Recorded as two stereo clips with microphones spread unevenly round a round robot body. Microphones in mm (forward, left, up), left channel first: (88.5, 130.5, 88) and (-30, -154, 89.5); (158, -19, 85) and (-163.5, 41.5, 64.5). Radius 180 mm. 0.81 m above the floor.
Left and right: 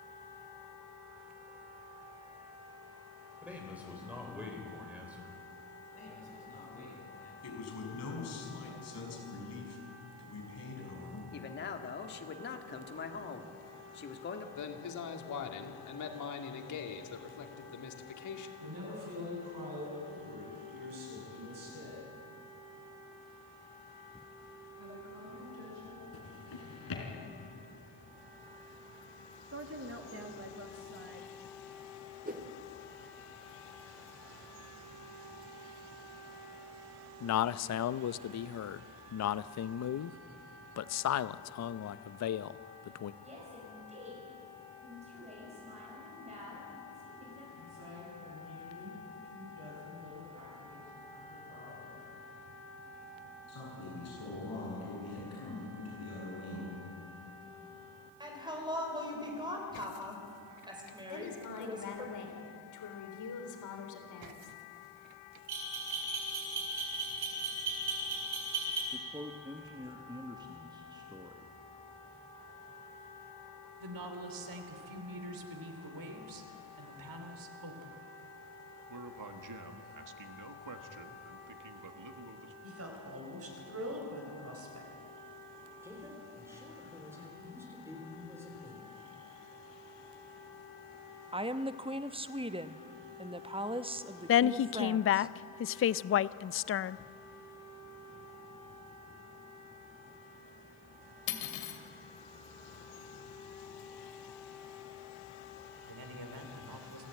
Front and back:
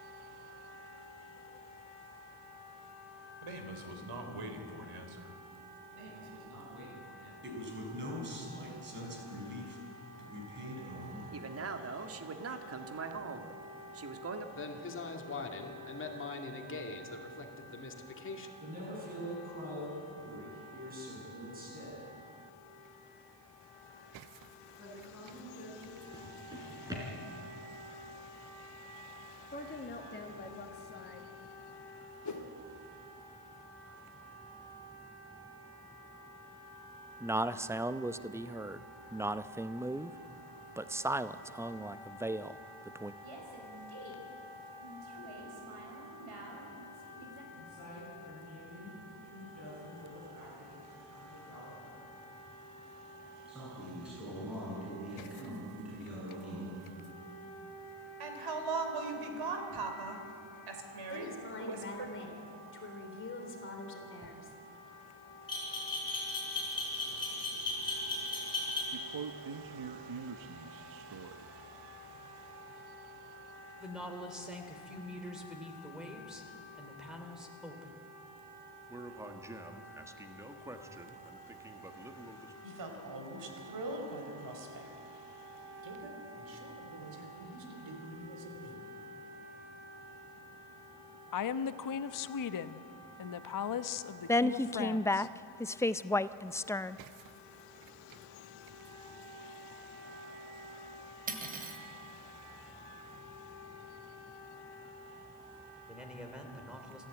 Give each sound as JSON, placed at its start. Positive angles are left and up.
{"t": 3.4, "sound": "a man speaking", "azimuth_deg": 160, "distance_m": 3.5}
{"t": 5.9, "sound": "a man speaking", "azimuth_deg": 135, "distance_m": 7.5}
{"t": 7.4, "sound": "a man speaking", "azimuth_deg": 110, "distance_m": 6.0}
{"t": 11.3, "sound": "a man speaking", "azimuth_deg": 125, "distance_m": 1.8}
{"t": 14.6, "sound": "a man speaking", "azimuth_deg": 45, "distance_m": 2.5}
{"t": 18.6, "sound": "a man speaking", "azimuth_deg": -125, "distance_m": 9.0}
{"t": 24.8, "sound": "a woman speaking", "azimuth_deg": -105, "distance_m": 9.5}
{"t": 26.1, "sound": "a drawer", "azimuth_deg": 90, "distance_m": 4.0}
{"t": 29.5, "sound": "a woman speaking", "azimuth_deg": -70, "distance_m": 1.7}
{"t": 32.2, "sound": "a whoosh", "azimuth_deg": -50, "distance_m": 2.0}
{"t": 37.2, "sound": "a man speaking", "azimuth_deg": 90, "distance_m": 0.7}
{"t": 43.2, "sound": "a woman speaking", "azimuth_deg": 175, "distance_m": 5.5}
{"t": 47.5, "sound": "a woman speaking", "azimuth_deg": -145, "distance_m": 8.5}
{"t": 53.5, "sound": "a man speaking", "azimuth_deg": 80, "distance_m": 9.5}
{"t": 58.2, "sound": "a woman speaking", "azimuth_deg": 170, "distance_m": 3.5}
{"t": 61.1, "sound": "a woman speaking", "azimuth_deg": 45, "distance_m": 3.5}
{"t": 65.5, "sound": "a bell", "azimuth_deg": -85, "distance_m": 8.5}
{"t": 68.9, "sound": "a man speaking", "azimuth_deg": 170, "distance_m": 1.1}
{"t": 73.8, "sound": "a woman speaking", "azimuth_deg": -105, "distance_m": 2.5}
{"t": 78.9, "sound": "a man speaking", "azimuth_deg": -110, "distance_m": 1.6}
{"t": 82.6, "sound": "a woman speaking", "azimuth_deg": -160, "distance_m": 4.0}
{"t": 85.8, "sound": "a man speaking", "azimuth_deg": 165, "distance_m": 3.5}
{"t": 91.3, "sound": "a woman speaking", "azimuth_deg": -40, "distance_m": 0.9}
{"t": 94.3, "sound": "a woman speaking", "azimuth_deg": 75, "distance_m": 0.5}
{"t": 101.3, "sound": "cutlery clinking", "azimuth_deg": 105, "distance_m": 2.0}
{"t": 105.9, "sound": "a man speaking", "azimuth_deg": -105, "distance_m": 2.5}